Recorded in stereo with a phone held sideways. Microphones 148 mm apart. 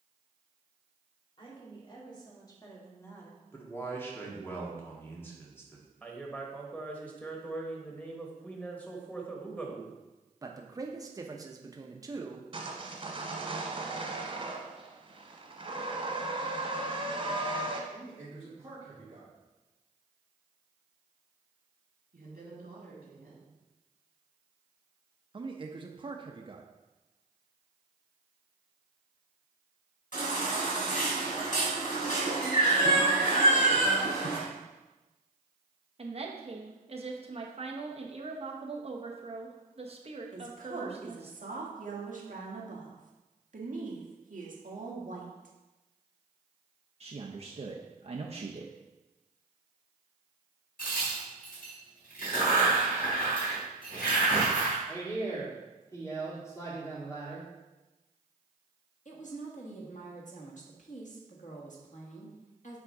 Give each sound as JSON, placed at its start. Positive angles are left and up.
{"t": 1.4, "sound": "a woman speaking", "side_deg": 35, "distance_m": 2.5}
{"t": 3.5, "sound": "a man speaking", "side_deg": 15, "distance_m": 1.7}
{"t": 6.0, "sound": "a man speaking", "side_deg": 10, "distance_m": 1.2}
{"t": 10.4, "sound": "a man speaking", "side_deg": -25, "distance_m": 0.7}
{"t": 12.5, "sound": "sawing", "side_deg": -40, "distance_m": 1.2}
{"t": 17.9, "sound": "a man speaking", "side_deg": -30, "distance_m": 1.7}
{"t": 22.1, "sound": "a woman speaking", "side_deg": -80, "distance_m": 2.0}
{"t": 25.3, "sound": "a man speaking", "side_deg": -35, "distance_m": 0.6}
{"t": 30.1, "sound": "a baby crying", "side_deg": 60, "distance_m": 3.5}
{"t": 36.0, "sound": "a woman speaking", "side_deg": -40, "distance_m": 1.0}
{"t": 40.3, "sound": "a woman speaking", "side_deg": -60, "distance_m": 1.5}
{"t": 47.0, "sound": "a man speaking", "side_deg": -45, "distance_m": 0.6}
{"t": 50.8, "sound": "a crack", "side_deg": 85, "distance_m": 3.5}
{"t": 54.9, "sound": "a man speaking", "side_deg": 20, "distance_m": 2.0}
{"t": 59.0, "sound": "a woman speaking", "side_deg": 60, "distance_m": 1.5}